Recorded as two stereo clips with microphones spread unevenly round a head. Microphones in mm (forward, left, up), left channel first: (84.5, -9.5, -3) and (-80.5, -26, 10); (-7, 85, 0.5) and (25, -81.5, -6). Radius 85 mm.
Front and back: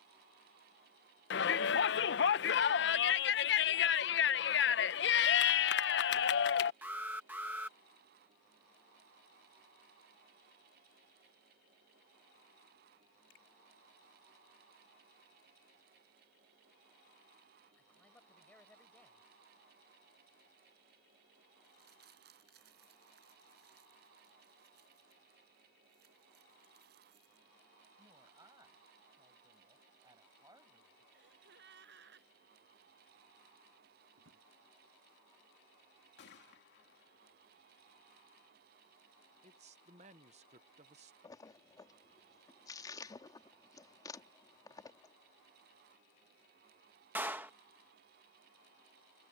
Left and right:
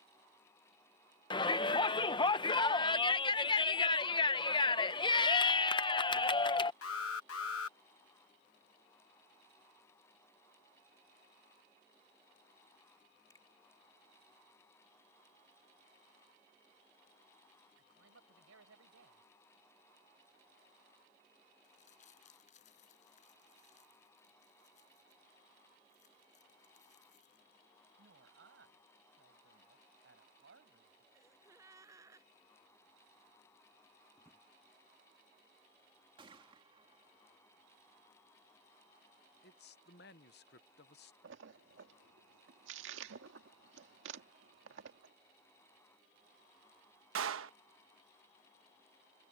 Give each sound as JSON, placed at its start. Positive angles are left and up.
{"t": 1.3, "sound": "a shout", "azimuth_deg": 35}
{"t": 6.8, "sound": "an alarm", "azimuth_deg": 105}
{"t": 13.3, "sound": "a finger snap", "azimuth_deg": 30}
{"t": 17.8, "sound": "a man speaking", "azimuth_deg": -75}
{"t": 21.6, "sound": "crumpling", "azimuth_deg": 150}
{"t": 28.0, "sound": "a woman speaking", "azimuth_deg": -105}
{"t": 31.1, "sound": "a gasp", "azimuth_deg": -155}
{"t": 34.2, "sound": "a drawer", "azimuth_deg": 180}
{"t": 36.2, "sound": "a gunshot", "azimuth_deg": -15}
{"t": 39.4, "sound": "a man speaking", "azimuth_deg": 130}
{"t": 41.2, "sound": "a splash", "azimuth_deg": -65}
{"t": 47.1, "sound": "a clap", "azimuth_deg": -95}